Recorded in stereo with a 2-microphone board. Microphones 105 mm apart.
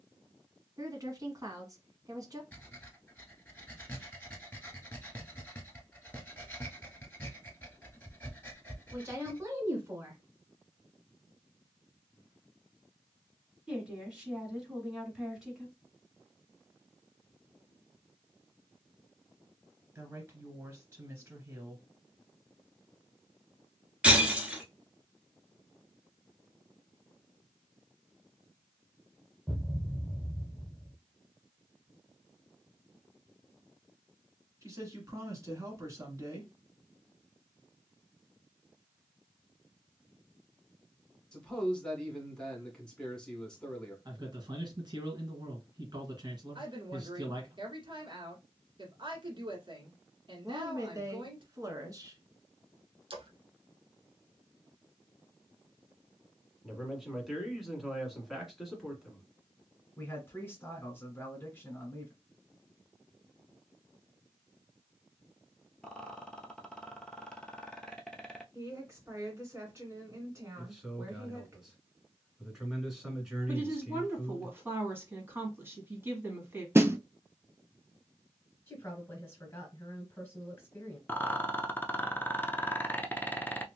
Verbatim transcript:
Through the drifting clouds, there was just... Which I don't blame you for. Here, dear, she added, holding out a pair of teacups. Direct yours to Mister Hill. She says you promised to help her someday. Suppose that even then the conspiracy was thoroughly... I've got the finest material in the world. He called the Chancellor. I've been wondering like... every time out if I could do a thing, and now I'm they going to flourish. Never mention my theories until I have some facts to support them. We had three styles of valediction on leaving. He expired this afternoon in town. If so, where God he help us. With a tremendous summer journey. But it is wonderful food. What flowers can accomplish if you give them a favor. She probably has forgotten her own personal experience.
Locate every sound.
0.8 s a woman speaking: 35° right (ahead or behind), 1.4 m
2.5 s breathing: 20° left (ahead or behind), 1.1 m
8.9 s a woman speaking: 20° right (ahead or behind), 2 m
13.7 s a woman speaking: 5° right (ahead or behind), 1.3 m
19.9 s a woman speaking: 25° right (ahead or behind), 2 m
24.0 s breaking glass: 10° right (ahead or behind), 1.0 m
29.5 s a thud: 5° left (ahead or behind), 1.2 m
34.6 s a man speaking: 30° right (ahead or behind), 1.5 m
41.3 s a man speaking: 10° left (ahead or behind), 1.9 m
44.0 s a man speaking: 45° right (ahead or behind), 1.9 m
46.5 s a woman speaking: 50° right (ahead or behind), 1.6 m
50.4 s a woman speaking: 35° right (ahead or behind), 1.4 m
53.1 s a splash: 55° right (ahead or behind), 0.8 m
56.6 s a man speaking: 5° right (ahead or behind), 1.6 m
60.0 s a man speaking: 20° left (ahead or behind), 1.7 m
65.8 s a rattle: 10° left (ahead or behind), 0.8 m
68.5 s a woman speaking: 25° right (ahead or behind), 2 m
70.6 s a man speaking: 5° right (ahead or behind), 1.8 m
73.5 s a woman speaking: 20° right (ahead or behind), 1.6 m
76.8 s a snare drum: 25° right (ahead or behind), 0.5 m
78.7 s a woman speaking: 20° left (ahead or behind), 2.0 m
81.1 s a rattle: 20° left (ahead or behind), 0.6 m